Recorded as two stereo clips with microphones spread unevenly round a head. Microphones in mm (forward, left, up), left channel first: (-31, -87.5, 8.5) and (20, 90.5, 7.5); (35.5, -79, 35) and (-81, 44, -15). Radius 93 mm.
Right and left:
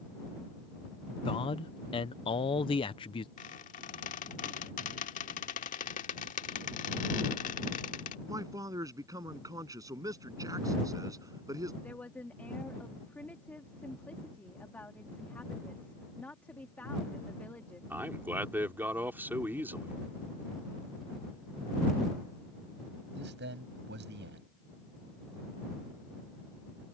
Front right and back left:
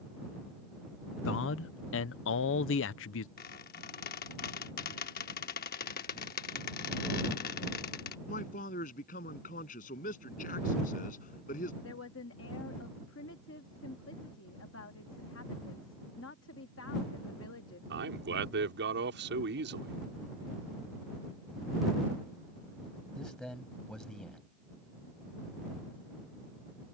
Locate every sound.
1.2 s a man speaking: 45° right
3.4 s a squeak: 60° right
8.3 s a man speaking: straight ahead
11.8 s a woman speaking: 25° right
17.9 s a man speaking: 155° left
23.1 s a man speaking: 40° left